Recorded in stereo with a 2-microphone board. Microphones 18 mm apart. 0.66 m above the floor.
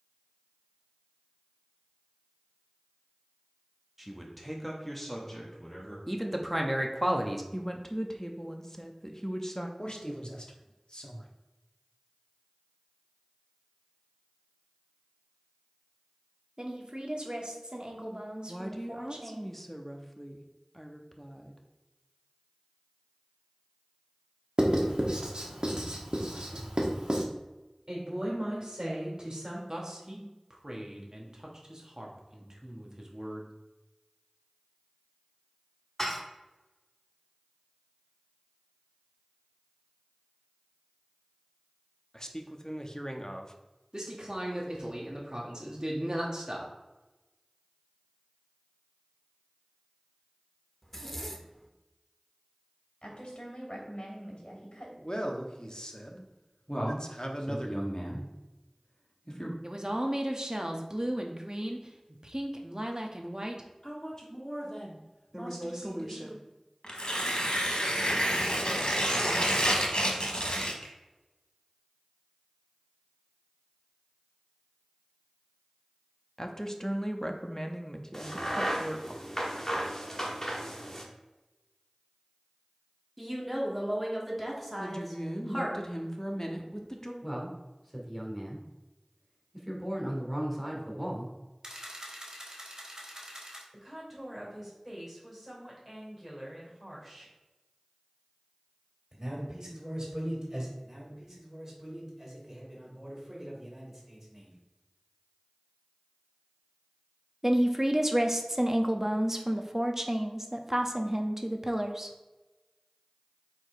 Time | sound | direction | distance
4.0 | a man speaking | 5° right (ahead or behind) | 0.8 m
6.1 | a man speaking | 10° left (ahead or behind) | 0.7 m
7.5 | a woman speaking | 25° left (ahead or behind) | 0.6 m
9.8 | a man speaking | 60° left (ahead or behind) | 1.1 m
16.6 | a woman speaking | 60° right (ahead or behind) | 1.1 m
18.5 | a woman speaking | 10° left (ahead or behind) | 0.7 m
24.6 | writing | 50° right (ahead or behind) | 1.1 m
27.9 | a woman speaking | 50° right (ahead or behind) | 2 m
29.7 | a man speaking | 35° right (ahead or behind) | 1.1 m
36.0 | dishes clattering | 20° left (ahead or behind) | 1.1 m
42.1 | a man speaking | 35° left (ahead or behind) | 0.7 m
43.9 | a man speaking | 40° right (ahead or behind) | 1.1 m
50.8 | a zipper | 10° left (ahead or behind) | 0.6 m
53.0 | a woman speaking | 70° left (ahead or behind) | 2.5 m
55.0 | a man speaking | 50° left (ahead or behind) | 0.9 m
56.7 | a man speaking | 45° left (ahead or behind) | 1.2 m
59.6 | a woman speaking | 35° right (ahead or behind) | 0.8 m
63.8 | a woman speaking | 35° left (ahead or behind) | 1.5 m
65.3 | a woman speaking | 30° right (ahead or behind) | 0.7 m
66.8 | tearing paper | 60° left (ahead or behind) | 1.2 m
70.8 | a finger snap | 70° left (ahead or behind) | 2.5 m
76.4 | a woman speaking | 30° left (ahead or behind) | 0.6 m
78.1 | a crack | 30° left (ahead or behind) | 1.2 m
83.2 | a woman speaking | centre (ahead or behind) | 1.7 m
84.8 | a woman speaking | 30° left (ahead or behind) | 0.9 m
87.2 | a man speaking | 5° left (ahead or behind) | 1.6 m
91.6 | a camera shutter | 35° right (ahead or behind) | 1.3 m
93.7 | a woman speaking | centre (ahead or behind) | 3 m
99.1 | a man speaking | 30° right (ahead or behind) | 2 m
100.8 | a man speaking | 15° right (ahead or behind) | 2.5 m
107.4 | a woman speaking | 20° right (ahead or behind) | 0.6 m